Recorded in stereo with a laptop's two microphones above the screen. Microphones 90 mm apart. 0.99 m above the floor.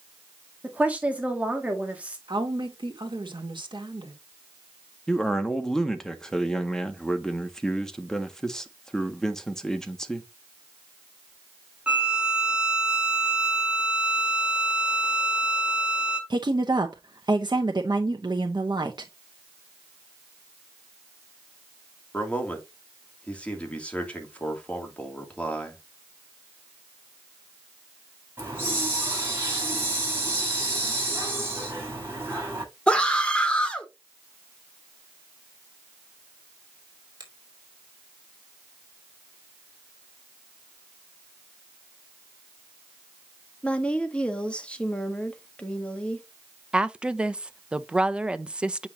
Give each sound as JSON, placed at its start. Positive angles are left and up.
{"t": 0.6, "sound": "a woman speaking", "side_deg": -15, "distance_m": 2.0}
{"t": 2.3, "sound": "a woman speaking", "side_deg": -60, "distance_m": 1.9}
{"t": 5.1, "sound": "a man speaking", "side_deg": 5, "distance_m": 1.6}
{"t": 11.9, "sound": "a violin", "side_deg": -10, "distance_m": 1.6}
{"t": 16.3, "sound": "a woman speaking", "side_deg": -55, "distance_m": 0.8}
{"t": 22.1, "sound": "a man speaking", "side_deg": 15, "distance_m": 2.5}
{"t": 28.4, "sound": "a hiss", "side_deg": -25, "distance_m": 7.0}
{"t": 32.9, "sound": "a scream", "side_deg": 10, "distance_m": 2.5}
{"t": 37.2, "sound": "a finger snap", "side_deg": -45, "distance_m": 3.5}
{"t": 43.6, "sound": "a woman speaking", "side_deg": 10, "distance_m": 1.5}
{"t": 46.7, "sound": "a woman speaking", "side_deg": -10, "distance_m": 0.5}